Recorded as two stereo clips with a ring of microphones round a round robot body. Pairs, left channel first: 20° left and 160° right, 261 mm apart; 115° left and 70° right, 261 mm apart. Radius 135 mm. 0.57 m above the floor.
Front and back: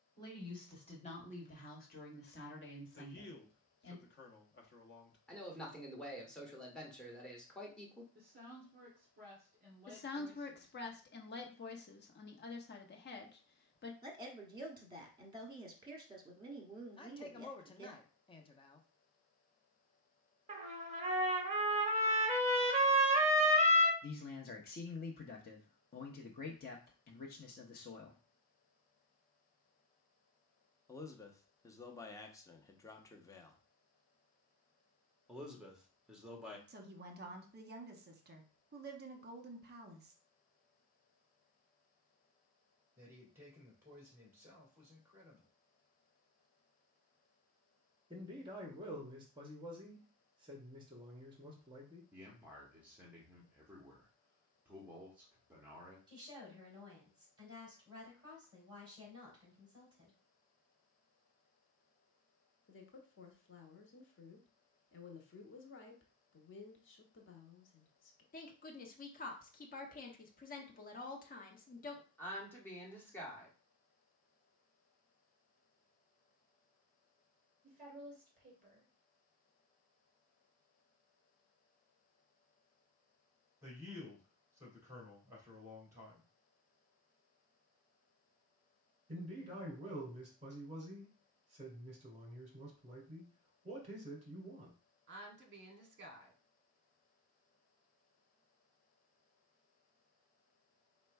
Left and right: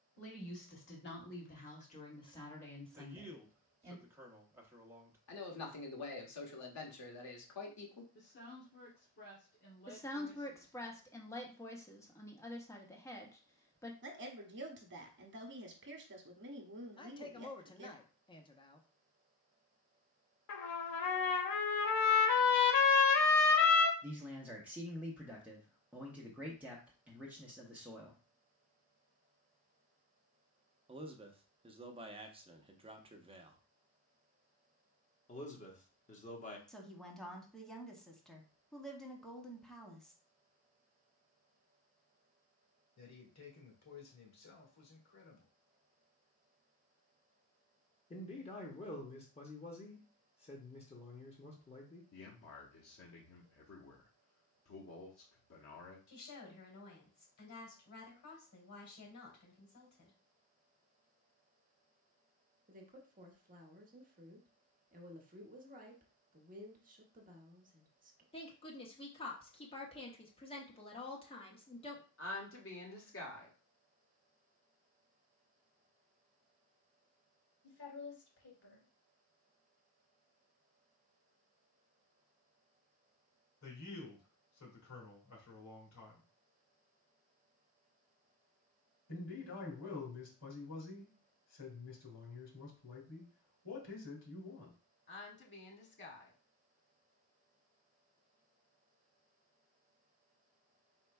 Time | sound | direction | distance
0.2 | a woman speaking | 95° left | 1.8 m
3.0 | a man speaking | 10° left | 1.0 m
5.3 | a man speaking | 110° left | 1.3 m
8.2 | a woman speaking | 155° left | 1.8 m
9.9 | a woman speaking | 40° left | 0.9 m
14.0 | a woman speaking | 90° right | 1.1 m
17.0 | a man speaking | 65° left | 0.6 m
20.5 | a trumpet | 135° left | 0.8 m
24.0 | a man speaking | 15° left | 0.8 m
30.9 | a man speaking | 35° right | 0.7 m
35.3 | a man speaking | 115° left | 1.0 m
36.7 | a woman speaking | 160° right | 0.9 m
43.0 | a man speaking | 120° left | 2 m
48.1 | a man speaking | 150° left | 0.8 m
52.1 | a man speaking | 120° left | 1.0 m
56.1 | a woman speaking | 125° left | 3 m
62.7 | a woman speaking | 15° right | 1.0 m
68.3 | a woman speaking | 55° left | 0.9 m
72.2 | a woman speaking | 100° left | 1.7 m
77.6 | a woman speaking | 145° left | 2.5 m
83.6 | a man speaking | 120° left | 2.5 m
89.1 | a man speaking | 135° left | 2 m
95.1 | a woman speaking | 155° left | 1.3 m